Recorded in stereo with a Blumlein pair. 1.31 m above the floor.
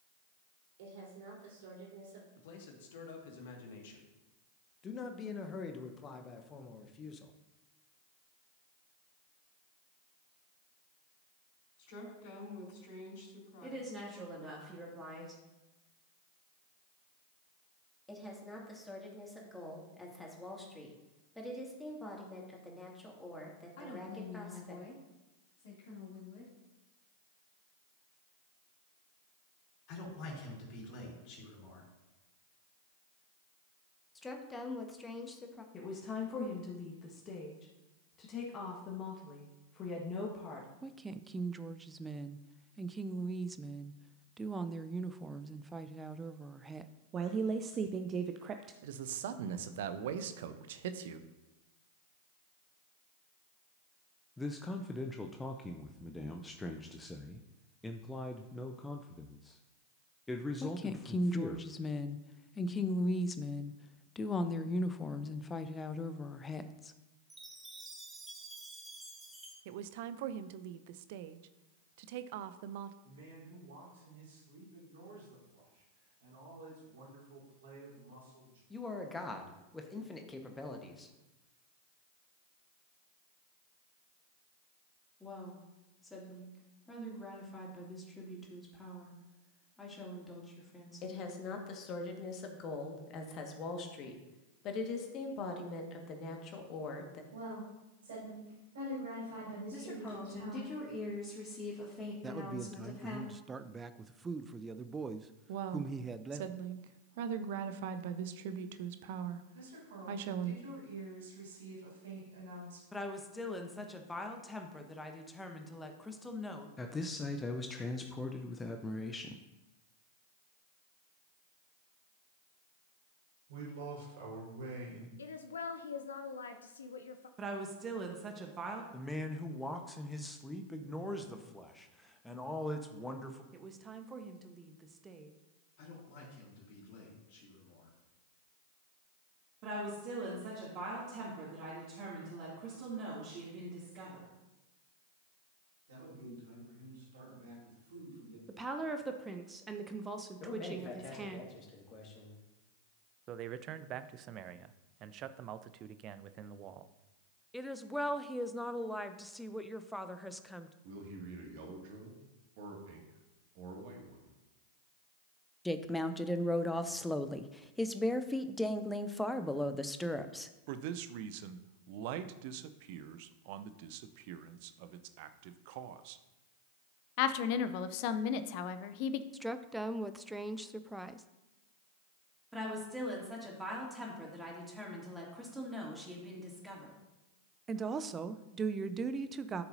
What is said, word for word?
The place had stirred up his imagination. Do not be in a hurry to reply by a formal refusal. Struck dumb with strange surprise. It is natural enough, he replied. It has not the sordidness of gold, as has Wall Street, but it is the embodiment of the natural ore that the ragged prospect, said Colonel Winwood. I don't like him to be late, she remarked. Struck dumb with strange surprise. It was time for him to leave the stage, to take off the motley, for he had no part. What can't King George's men and King Louis's men do on their uniforms and fight it out over our head? While he lay sleeping, David crept. It is the suddenness of that waistcoat which hits you. This confidential talking with Madame, strange to say, implied no confidence. It resulted from fear. What can't King George's men and King Louis's men do on their uniforms and fight it out over our heads? It was time for him to leave the stage, to take off the mot. The man who walks in his sleep ignores the flesh and all its wonderful play of muscle. You are a god with infinite capabilities. Well, said Malik, rather gratified by this tribute to his power, I shall indulge your fancy. It has not the sordidness of gold, as has Wall Street, but it is the embodiment of the natural ore that... Well, said Malik, rather gratified by this Mister Carlton, did your ears receive a faint that announcement of how... That would be a time for him to start back with food for the other boys, well, whom he had left. Said Link, rather gratified by this tribute to his power. Mister Carlton, I shall... did your ears receive a faint announcement? But I was still in such a vile temper that I determined to let Crystal know. At this sight I was transported with admiration. We lost our way. It is well he is not alive to see what your father... But I was still in such a vile... The man who walks in his sleep ignores the flesh and all its wonderful... It was time for him to leave the stage. I don't like him to be late, she remarked. But I was still in such a vile temper that I determined to let Crystal know she had been discovered. That would be in time for him to start back with food for the... The pallor of the prince and the convulsive twitching of his hand... answers to the question. So they returned back to Samaria, and shut the multitude again within the wall. It is well he is not alive to see what your father has come to. Will he read a yellow journal, or a pink, or a white one? Jake mounted and rode off slowly, his bare feet dangling far below the stirrups. For this reason, light disappears on the disappearance of its active cause. After an interval of some minutes, however, he be struck dumb with strange surprise. But I was still in such a vile temper that I determined to let Crystal know she had been discovered. And also, do your duty to God.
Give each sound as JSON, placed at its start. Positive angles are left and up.
{"t": 0.8, "sound": "a woman speaking", "azimuth_deg": -55, "distance_m": 4.0}
{"t": 2.4, "sound": "a man speaking", "azimuth_deg": 55, "distance_m": 1.8}
{"t": 4.8, "sound": "a man speaking", "azimuth_deg": 25, "distance_m": 1.0}
{"t": 11.8, "sound": "a woman speaking", "azimuth_deg": 50, "distance_m": 4.5}
{"t": 13.6, "sound": "a woman speaking", "azimuth_deg": -15, "distance_m": 2.0}
{"t": 18.1, "sound": "a woman speaking", "azimuth_deg": 5, "distance_m": 2.5}
{"t": 23.8, "sound": "a woman speaking", "azimuth_deg": 55, "distance_m": 2.5}
{"t": 29.9, "sound": "a man speaking", "azimuth_deg": 40, "distance_m": 4.5}
{"t": 34.1, "sound": "a woman speaking", "azimuth_deg": 10, "distance_m": 1.3}
{"t": 35.7, "sound": "a woman speaking", "azimuth_deg": 30, "distance_m": 1.5}
{"t": 40.8, "sound": "a woman speaking", "azimuth_deg": -10, "distance_m": 0.6}
{"t": 47.1, "sound": "a woman speaking", "azimuth_deg": -25, "distance_m": 0.5}
{"t": 48.8, "sound": "a man speaking", "azimuth_deg": -55, "distance_m": 0.7}
{"t": 54.4, "sound": "a man speaking", "azimuth_deg": 10, "distance_m": 0.6}
{"t": 60.6, "sound": "a woman speaking", "azimuth_deg": 15, "distance_m": 0.7}
{"t": 67.3, "sound": "a chime", "azimuth_deg": -10, "distance_m": 1.6}
{"t": 69.7, "sound": "a woman speaking", "azimuth_deg": -50, "distance_m": 0.6}
{"t": 73.0, "sound": "a man speaking", "azimuth_deg": -60, "distance_m": 3.5}
{"t": 78.7, "sound": "a man speaking", "azimuth_deg": 10, "distance_m": 1.2}
{"t": 85.2, "sound": "a woman speaking", "azimuth_deg": 10, "distance_m": 3.0}
{"t": 91.0, "sound": "a woman speaking", "azimuth_deg": 35, "distance_m": 1.7}
{"t": 97.3, "sound": "a woman speaking", "azimuth_deg": -60, "distance_m": 5.0}
{"t": 99.7, "sound": "a woman speaking", "azimuth_deg": 15, "distance_m": 2.0}
{"t": 102.2, "sound": "a man speaking", "azimuth_deg": -15, "distance_m": 0.5}
{"t": 105.5, "sound": "a woman speaking", "azimuth_deg": -50, "distance_m": 0.7}
{"t": 109.5, "sound": "a woman speaking", "azimuth_deg": -60, "distance_m": 5.0}
{"t": 112.9, "sound": "a woman speaking", "azimuth_deg": 10, "distance_m": 1.2}
{"t": 116.8, "sound": "a man speaking", "azimuth_deg": 15, "distance_m": 0.7}
{"t": 123.5, "sound": "a man speaking", "azimuth_deg": -55, "distance_m": 4.5}
{"t": 125.2, "sound": "a woman speaking", "azimuth_deg": 70, "distance_m": 0.5}
{"t": 127.4, "sound": "a woman speaking", "azimuth_deg": -25, "distance_m": 1.1}
{"t": 128.9, "sound": "a man speaking", "azimuth_deg": 5, "distance_m": 1.1}
{"t": 133.5, "sound": "a woman speaking", "azimuth_deg": -20, "distance_m": 1.0}
{"t": 135.8, "sound": "a man speaking", "azimuth_deg": 45, "distance_m": 3.5}
{"t": 139.6, "sound": "a woman speaking", "azimuth_deg": -40, "distance_m": 2.5}
{"t": 145.9, "sound": "a man speaking", "azimuth_deg": -65, "distance_m": 4.5}
{"t": 148.5, "sound": "a woman speaking", "azimuth_deg": -10, "distance_m": 0.7}
{"t": 150.4, "sound": "a man speaking", "azimuth_deg": 35, "distance_m": 1.7}
{"t": 153.3, "sound": "a man speaking", "azimuth_deg": -35, "distance_m": 0.5}
{"t": 157.5, "sound": "a woman speaking", "azimuth_deg": 0, "distance_m": 0.7}
{"t": 160.8, "sound": "a man speaking", "azimuth_deg": -50, "distance_m": 2.0}
{"t": 165.7, "sound": "a woman speaking", "azimuth_deg": 5, "distance_m": 0.7}
{"t": 170.7, "sound": "a man speaking", "azimuth_deg": -50, "distance_m": 0.6}
{"t": 177.2, "sound": "a woman speaking", "azimuth_deg": 45, "distance_m": 0.6}
{"t": 179.3, "sound": "a woman speaking", "azimuth_deg": -5, "distance_m": 0.5}
{"t": 182.5, "sound": "a woman speaking", "azimuth_deg": -5, "distance_m": 2.5}
{"t": 187.7, "sound": "a woman speaking", "azimuth_deg": -20, "distance_m": 0.6}